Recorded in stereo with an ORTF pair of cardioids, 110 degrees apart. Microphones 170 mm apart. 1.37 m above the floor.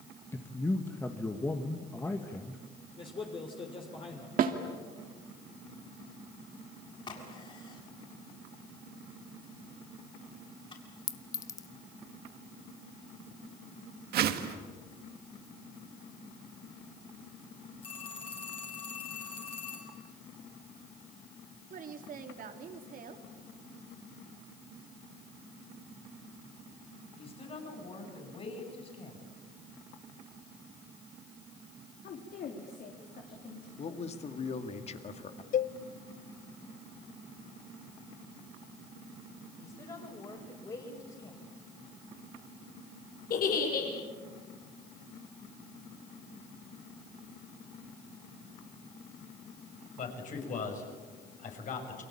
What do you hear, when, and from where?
0.3 s a man speaking: 15° left, 1.9 m
3.0 s a man speaking: 30° left, 4 m
4.4 s a snare drum: 55° right, 2.5 m
7.1 s a crack: 30° left, 7.5 m
11.1 s a clink: 20° left, 1.1 m
14.1 s a whoosh: 70° right, 1.9 m
17.8 s a phone ringing: 30° left, 6 m
21.7 s a woman speaking: 55° right, 3.5 m
27.2 s a woman speaking: 35° left, 8.5 m
32.0 s a woman speaking: 60° left, 3.5 m
33.8 s a man speaking: 40° left, 2.5 m
35.5 s a cowbell: 50° left, 0.8 m
39.6 s a woman speaking: 30° left, 6.5 m
43.3 s a giggle: 60° left, 7.5 m
50.0 s a man speaking: 50° left, 7 m